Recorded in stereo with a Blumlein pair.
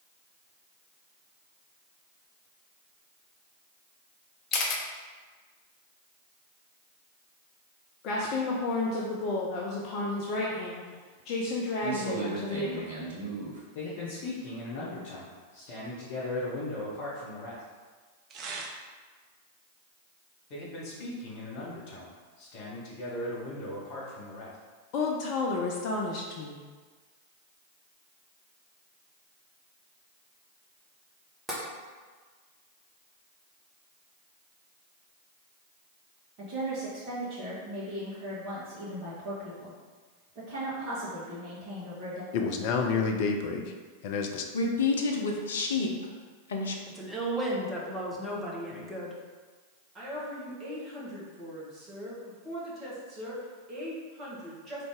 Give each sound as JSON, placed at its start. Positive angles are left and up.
{"t": 4.5, "sound": "a camera shutter", "azimuth_deg": 35, "distance_m": 0.6}
{"t": 8.0, "sound": "a woman speaking", "azimuth_deg": 40, "distance_m": 0.6}
{"t": 11.8, "sound": "a man speaking", "azimuth_deg": -60, "distance_m": 1.6}
{"t": 13.8, "sound": "a man speaking", "azimuth_deg": 50, "distance_m": 0.9}
{"t": 18.3, "sound": "tearing paper", "azimuth_deg": -30, "distance_m": 0.6}
{"t": 20.5, "sound": "a man speaking", "azimuth_deg": 40, "distance_m": 1.7}
{"t": 24.9, "sound": "a woman speaking", "azimuth_deg": 40, "distance_m": 0.5}
{"t": 31.5, "sound": "tapping", "azimuth_deg": -5, "distance_m": 1.3}
{"t": 36.4, "sound": "a woman speaking", "azimuth_deg": -35, "distance_m": 1.6}
{"t": 42.3, "sound": "a man speaking", "azimuth_deg": 45, "distance_m": 0.5}
{"t": 44.5, "sound": "a woman speaking", "azimuth_deg": 65, "distance_m": 0.6}
{"t": 46.9, "sound": "a woman speaking", "azimuth_deg": -5, "distance_m": 1.1}
{"t": 50.0, "sound": "a woman speaking", "azimuth_deg": -20, "distance_m": 1.8}